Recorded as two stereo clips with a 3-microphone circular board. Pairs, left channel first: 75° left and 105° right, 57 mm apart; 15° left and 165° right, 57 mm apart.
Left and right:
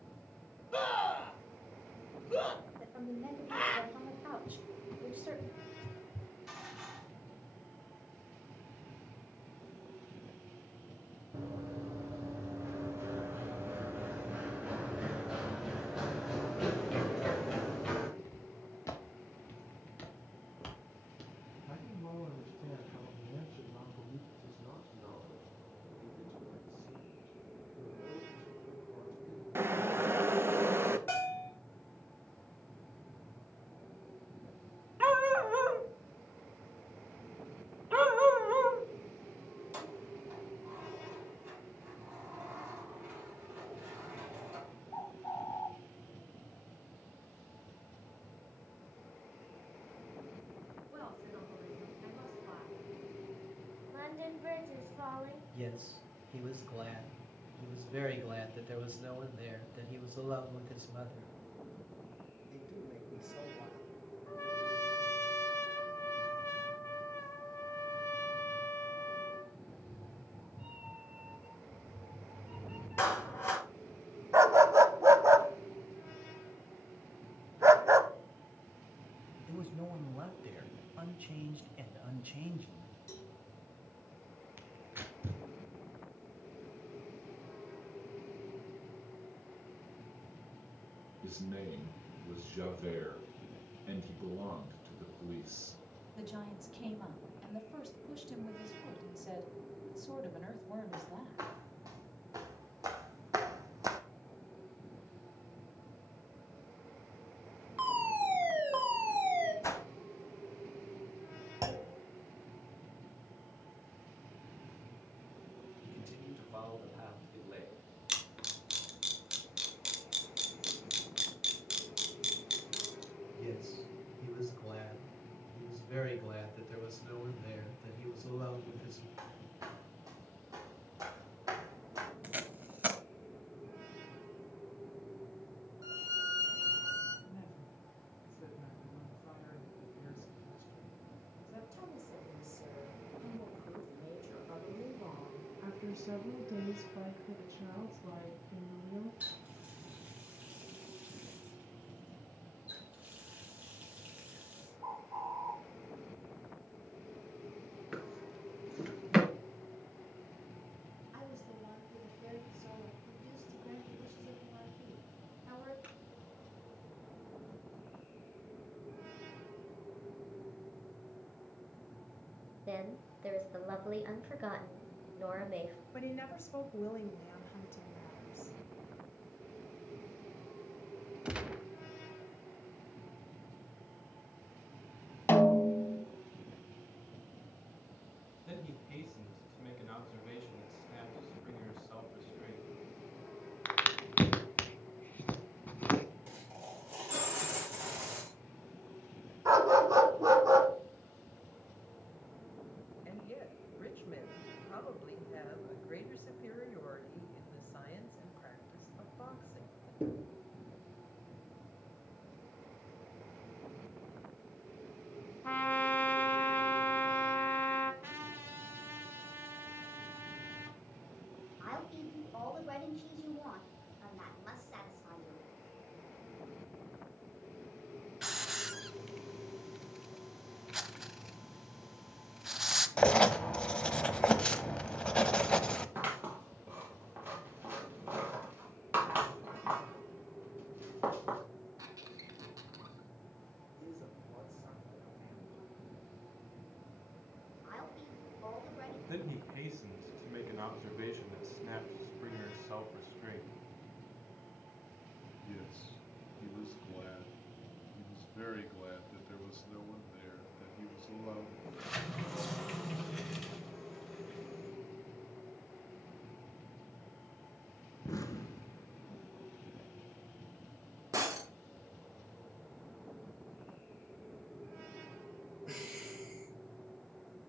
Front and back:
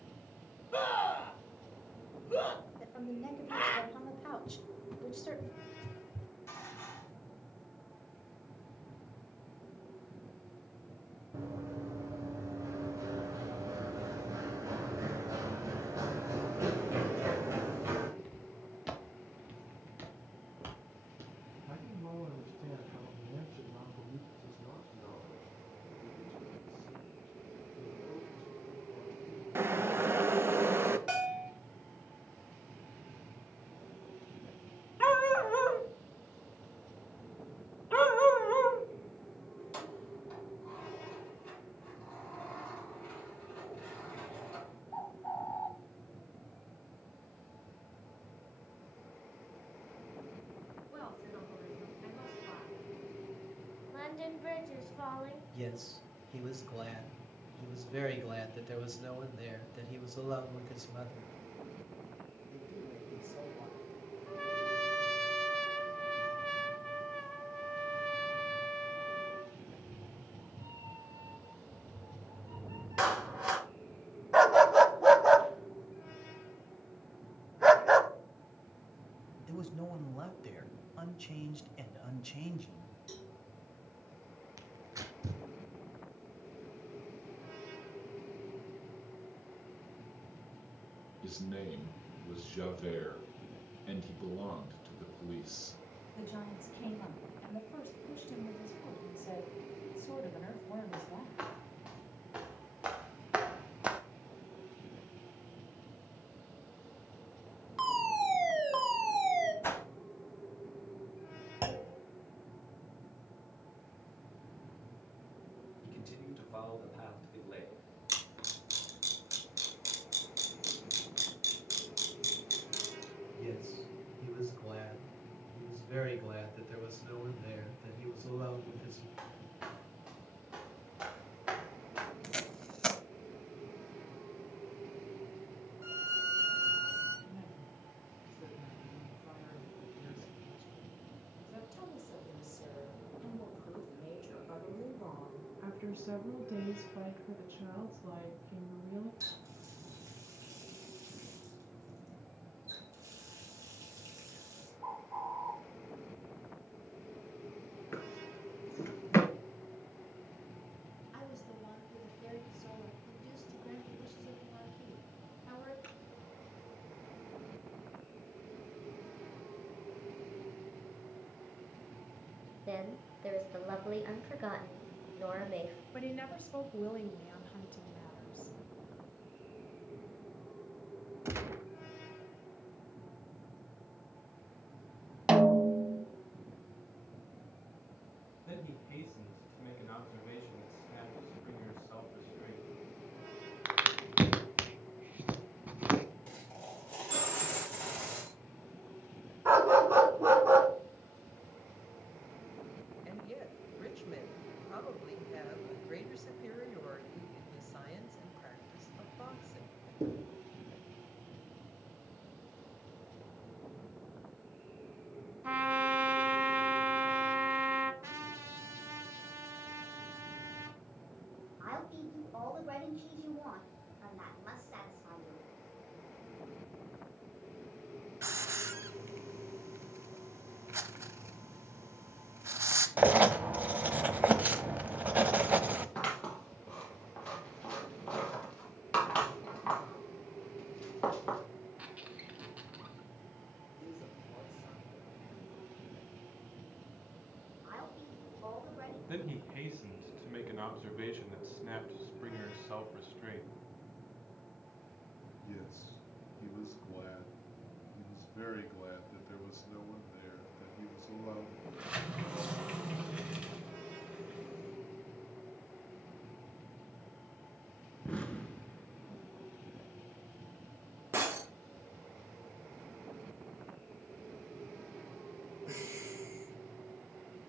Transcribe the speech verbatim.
That from the neck of your foot on the pouch, which certain... Yes, he was glad. He was very glad that there was no one there, that he was alone with his mother. They do make me so wild. There was no one left there, unchanged and unchanging. His name was Javert, and he belonged to the police. The giants came up, and the first pushed him with his foot and said, "What sort of an earthworm is that?" He continued to follow the path it lay. Yes, he was glad. He was very glad that there was no one there, that he was alone with his... Never, said Madeleine, firing at the fearsome question. Is that... Tell me something, sir, and we'll prove the Major utterly wrong. After several days' fight for the child's life came the real... Then there is the lovely, unforgotten Nora Mayfair. But he never spoke willingly on hunting matters. Then he hastened to make an observation that snapped Springer's self-restraint. Probably have a greater superiority in the science and practice of boxing. I'll feed you all the bread and cheese you want, and that must satisfy you. Then he hastened to make an observation that snapped Springer's self-restraint. Yes, he was glad. He was very glad that there was no one there, that he was alone.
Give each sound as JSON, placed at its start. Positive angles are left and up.
{"t": 0.7, "sound": "a scream", "azimuth_deg": 25, "distance_m": 1.4}
{"t": 2.8, "sound": "a woman speaking", "azimuth_deg": -60, "distance_m": 1.9}
{"t": 4.5, "sound": "a cupboard door", "azimuth_deg": 125, "distance_m": 0.7}
{"t": 6.5, "sound": "dishes clattering", "azimuth_deg": -25, "distance_m": 2.5}
{"t": 11.3, "sound": "running footsteps", "azimuth_deg": -125, "distance_m": 2.5}
{"t": 18.2, "sound": "footsteps", "azimuth_deg": 90, "distance_m": 1.8}
{"t": 21.7, "sound": "a man speaking", "azimuth_deg": 150, "distance_m": 2.0}
{"t": 24.3, "sound": "a man speaking", "azimuth_deg": -50, "distance_m": 6.0}
{"t": 29.6, "sound": "boiling", "azimuth_deg": -135, "distance_m": 0.6}
{"t": 31.1, "sound": "a bell", "azimuth_deg": 125, "distance_m": 4.5}
{"t": 35.0, "sound": "a dog barking", "azimuth_deg": -40, "distance_m": 1.0}
{"t": 39.6, "sound": "keys jangling", "azimuth_deg": -55, "distance_m": 6.5}
{"t": 44.9, "sound": "a bird", "azimuth_deg": 60, "distance_m": 0.8}
{"t": 50.9, "sound": "a woman speaking", "azimuth_deg": -75, "distance_m": 6.0}
{"t": 53.9, "sound": "singing", "azimuth_deg": -65, "distance_m": 1.2}
{"t": 55.5, "sound": "a man speaking", "azimuth_deg": -85, "distance_m": 1.7}
{"t": 62.5, "sound": "a man speaking", "azimuth_deg": 180, "distance_m": 2.0}
{"t": 64.3, "sound": "a trumpet", "azimuth_deg": 95, "distance_m": 1.1}
{"t": 69.7, "sound": "a cat meowing", "azimuth_deg": -175, "distance_m": 4.0}
{"t": 73.0, "sound": "a clap", "azimuth_deg": 125, "distance_m": 5.5}
{"t": 74.3, "sound": "a dog barking", "azimuth_deg": -85, "distance_m": 0.6}
{"t": 79.5, "sound": "a man speaking", "azimuth_deg": -60, "distance_m": 1.2}
{"t": 83.1, "sound": "a cowbell", "azimuth_deg": 95, "distance_m": 1.9}
{"t": 84.6, "sound": "tearing paper", "azimuth_deg": -155, "distance_m": 1.1}
{"t": 91.2, "sound": "a man speaking", "azimuth_deg": -65, "distance_m": 3.5}
{"t": 96.2, "sound": "a woman speaking", "azimuth_deg": -25, "distance_m": 2.5}
{"t": 100.9, "sound": "footsteps", "azimuth_deg": -95, "distance_m": 3.0}
{"t": 107.8, "sound": "a fire alarm", "azimuth_deg": -80, "distance_m": 2.5}
{"t": 109.6, "sound": "a whoosh", "azimuth_deg": 55, "distance_m": 1.1}
{"t": 111.6, "sound": "a clunk", "azimuth_deg": -120, "distance_m": 0.6}
{"t": 115.8, "sound": "a man speaking", "azimuth_deg": -60, "distance_m": 6.0}
{"t": 118.1, "sound": "a camera shutter", "azimuth_deg": 175, "distance_m": 1.6}
{"t": 123.4, "sound": "a man speaking", "azimuth_deg": 150, "distance_m": 6.0}
{"t": 129.2, "sound": "footsteps", "azimuth_deg": -85, "distance_m": 5.0}
{"t": 132.2, "sound": "tape being pulled", "azimuth_deg": -55, "distance_m": 0.9}
{"t": 135.8, "sound": "a violin", "azimuth_deg": -120, "distance_m": 2.0}
{"t": 137.2, "sound": "a woman speaking", "azimuth_deg": 125, "distance_m": 4.0}
{"t": 141.7, "sound": "a woman speaking", "azimuth_deg": -75, "distance_m": 5.0}
{"t": 145.6, "sound": "a woman speaking", "azimuth_deg": -120, "distance_m": 3.0}
{"t": 149.2, "sound": "a running tap", "azimuth_deg": -170, "distance_m": 3.0}
{"t": 154.8, "sound": "a bird", "azimuth_deg": -110, "distance_m": 2.0}
{"t": 157.9, "sound": "a drawer", "azimuth_deg": -25, "distance_m": 1.3}
{"t": 161.1, "sound": "a woman speaking", "azimuth_deg": -70, "distance_m": 4.0}
{"t": 165.8, "sound": "tapping", "azimuth_deg": -40, "distance_m": 6.5}
{"t": 172.7, "sound": "a woman speaking", "azimuth_deg": -130, "distance_m": 1.0}
{"t": 175.9, "sound": "a woman speaking", "azimuth_deg": 65, "distance_m": 1.3}
{"t": 181.2, "sound": "a gunshot", "azimuth_deg": -170, "distance_m": 0.9}
{"t": 185.3, "sound": "a snare drum", "azimuth_deg": 120, "distance_m": 0.9}
{"t": 188.4, "sound": "a man speaking", "azimuth_deg": -20, "distance_m": 2.5}
{"t": 193.7, "sound": "a crack", "azimuth_deg": 135, "distance_m": 0.7}
{"t": 196.3, "sound": "a dropped coin", "azimuth_deg": -55, "distance_m": 6.0}
{"t": 199.4, "sound": "a dog barking", "azimuth_deg": -120, "distance_m": 1.3}
{"t": 203.1, "sound": "a woman speaking", "azimuth_deg": 100, "distance_m": 1.4}
{"t": 210.0, "sound": "a thud", "azimuth_deg": -165, "distance_m": 3.5}
{"t": 215.4, "sound": "a trumpet", "azimuth_deg": 130, "distance_m": 0.8}
{"t": 218.0, "sound": "a trumpet", "azimuth_deg": -145, "distance_m": 1.9}
{"t": 221.6, "sound": "a woman speaking", "azimuth_deg": 160, "distance_m": 1.8}
{"t": 228.2, "sound": "a hiss", "azimuth_deg": 170, "distance_m": 0.7}
{"t": 233.0, "sound": "writing", "azimuth_deg": 140, "distance_m": 0.7}
{"t": 235.9, "sound": "scissors", "azimuth_deg": -55, "distance_m": 2.5}
{"t": 241.8, "sound": "a squeak", "azimuth_deg": -100, "distance_m": 1.1}
{"t": 243.8, "sound": "a man speaking", "azimuth_deg": -90, "distance_m": 4.5}
{"t": 247.6, "sound": "a woman speaking", "azimuth_deg": 150, "distance_m": 3.5}
{"t": 249.1, "sound": "a man speaking", "azimuth_deg": -110, "distance_m": 1.8}
{"t": 255.4, "sound": "a man speaking", "azimuth_deg": 10, "distance_m": 1.4}
{"t": 261.6, "sound": "a sliding door", "azimuth_deg": 155, "distance_m": 1.4}
{"t": 268.1, "sound": "an explosion", "azimuth_deg": 85, "distance_m": 0.9}
{"t": 271.1, "sound": "breaking glass", "azimuth_deg": -120, "distance_m": 2.0}
{"t": 275.7, "sound": "breathing", "azimuth_deg": 170, "distance_m": 4.0}